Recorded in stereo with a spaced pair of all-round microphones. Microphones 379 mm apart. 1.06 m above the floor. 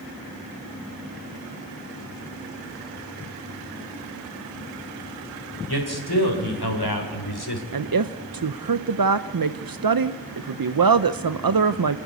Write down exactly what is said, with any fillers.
Yet still he held out and resisted. And if to hurt the back make your study, it would be well that some other of my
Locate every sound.
5.7 s a man speaking: 85° left, 4 m
7.7 s a woman speaking: 65° right (ahead or behind), 0.5 m